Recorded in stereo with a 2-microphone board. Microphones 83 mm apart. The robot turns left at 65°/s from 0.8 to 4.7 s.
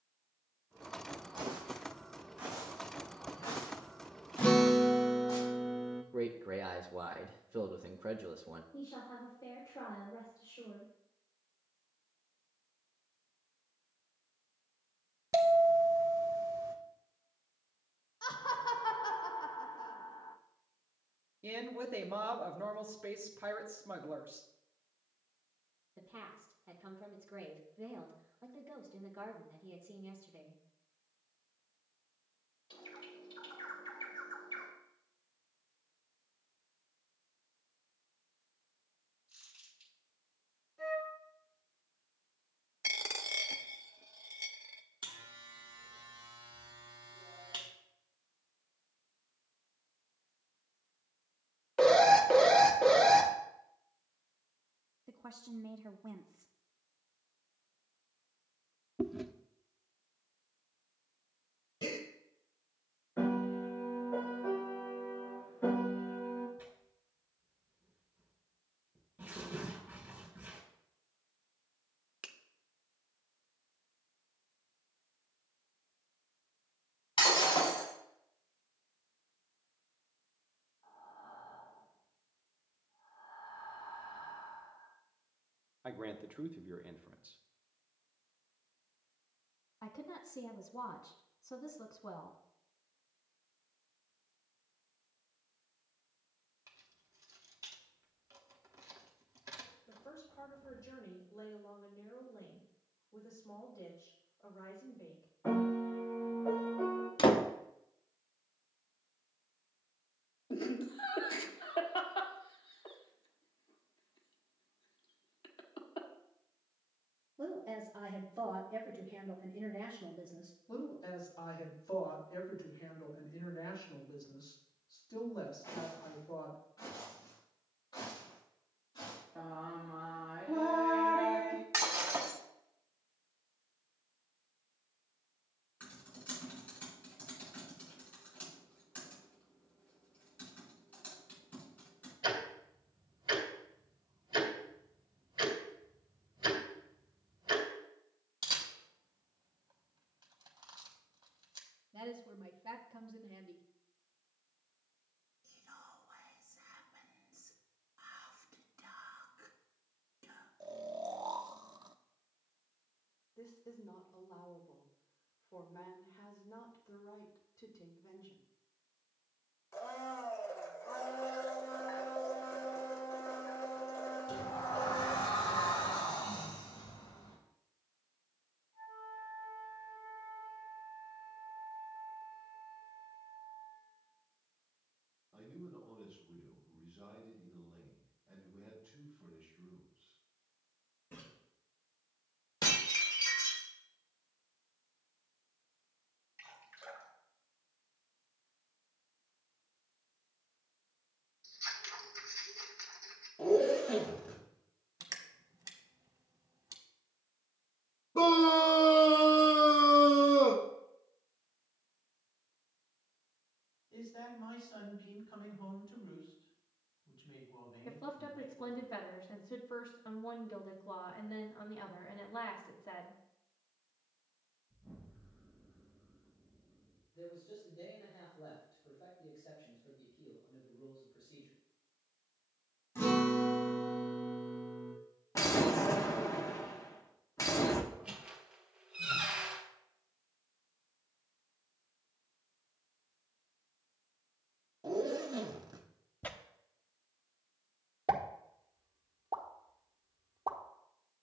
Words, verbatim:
Great gray eyes wide, filled with incredulous wonder. He shall have a fair trial, rest assured. In with a mob of normal space pirate smugglers. The past had come from its grave, veiled, like the ghost in the garden that he had seen yesterday. The question made her wince. I grant the truth of your inference. I could not see I was watched, so this looks well. The first part of her journey lay along a narrow lane, with a small ditch, a rising bank. Little as I had thought ever to handle an international business, little as I had thought ever to handle an international business, still less had I thought. On my head. That is where my fat comes in handy. It always happens after dark. This is not allowable, for man has not the right to take vengeance. I knew an honest widow who resided in a lane and who had two furnished rooms. Is that my sunbeam coming home to roost? Which made Guelvain. It fluffed up its splendid feathers, and stood first on one gilded claw, and then on the other, and at last it said, There was just a day and a half left to perfect the exceptions for the appeal under the rules of procedure.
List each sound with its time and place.
1.4 s footsteps: 65° right (ahead or behind), 2 m; by 5.4 s 55° left (ahead or behind), 5 m
4.4 s a guitar: 20° left (ahead or behind), 0.7 m; by 6.0 s centre (ahead or behind), 0.7 m
6.1 s a man speaking: 40° right (ahead or behind), 0.7 m
8.7 s a woman speaking: 50° left (ahead or behind), 4 m
15.3 s a bell: 40° right (ahead or behind), 1.1 m
18.2 s laughter: 60° left (ahead or behind), 0.8 m
21.4 s a woman speaking: 25° right (ahead or behind), 1.5 m
26.0 s a woman speaking: 25° right (ahead or behind), 2.5 m
32.7 s a bird: 80° left, 1.7 m
39.3 s crumpling: 10° right (ahead or behind), 4.5 m
40.8 s a flute: 5° left (ahead or behind), 3 m
42.8 s a dropped coin: 35° right (ahead or behind), 0.6 m
45.0 s a buzzer: 75° right (ahead or behind), 1.2 m
51.8 s an alarm: 10° left (ahead or behind), 1.4 m
55.1 s a woman speaking: 45° right (ahead or behind), 0.6 m
59.0 s chewing: centre (ahead or behind), 0.5 m
61.8 s a gasp: 70° left (ahead or behind), 1.4 m
63.2 s a piano: 25° left (ahead or behind), 4.5 m
66.6 s tearing paper: 20° right (ahead or behind), 4.5 m
72.2 s a finger snap: 15° right (ahead or behind), 0.6 m
77.2 s breaking glass: 80° left, 5 m
80.8 s breathing: 80° left, 1.6 m
85.8 s a man speaking: 20° right (ahead or behind), 0.8 m
89.8 s a woman speaking: 45° left (ahead or behind), 1.3 m
96.7 s keys jangling: 40° right (ahead or behind), 1.1 m
99.9 s a woman speaking: 45° left (ahead or behind), 4.5 m
105.4 s a piano: 30° left (ahead or behind), 5.5 m
107.2 s a door slam: 80° left, 0.9 m
110.5 s laughter: 80° left, 1.5 m
117.4 s a woman speaking: 25° right (ahead or behind), 1.9 m
120.7 s a woman speaking: 60° left (ahead or behind), 4.5 m
125.6 s footsteps: 40° left (ahead or behind), 5 m; by 129.2 s 65° left (ahead or behind), 7.5 m
129.3 s singing: 10° right (ahead or behind), 3 m
131.7 s breaking glass: 35° right (ahead or behind), 3 m
135.8 s typing on a keyboard: 20° left (ahead or behind), 4.5 m
142.2 s ticking: 75° right (ahead or behind), 1.9 m
148.4 s a camera shutter: 65° right (ahead or behind), 1.4 m
151.9 s a woman speaking: 75° right (ahead or behind), 1.2 m
155.4 s whispering: 40° right (ahead or behind), 1.7 m
160.6 s snoring: 55° right (ahead or behind), 0.6 m
163.4 s a woman speaking: 45° left (ahead or behind), 3 m
169.7 s a blender: 35° left (ahead or behind), 1.5 m
174.3 s a sliding door: 85° left, 2.5 m
178.7 s a flute: 65° left (ahead or behind), 4 m
185.3 s a man speaking: 15° right (ahead or behind), 4.5 m
191.1 s a splash: 25° left (ahead or behind), 4 m
192.6 s dishes clattering: 50° left (ahead or behind), 2 m
196.4 s dripping: 25° right (ahead or behind), 4 m
201.4 s scissors: 35° right (ahead or behind), 1.9 m
203.4 s a zipper: 15° left (ahead or behind), 2 m
205.0 s crushing: 45° right (ahead or behind), 1.1 m
208.2 s a scream: 50° left (ahead or behind), 2 m
213.9 s a man speaking: 70° left (ahead or behind), 6 m
217.8 s a woman speaking: 55° left (ahead or behind), 1.5 m
224.7 s an explosion: 15° left (ahead or behind), 5.5 m
227.1 s a man speaking: 65° left (ahead or behind), 5 m
232.9 s a guitar: 35° left (ahead or behind), 4 m
235.3 s an explosion: 40° left (ahead or behind), 0.9 m
237.9 s a squeak: 10° right (ahead or behind), 2 m
244.8 s a zipper: 50° right (ahead or behind), 0.7 m
246.2 s tearing paper: 20° left (ahead or behind), 0.7 m
248.1 s a pop: 85° right, 1.2 m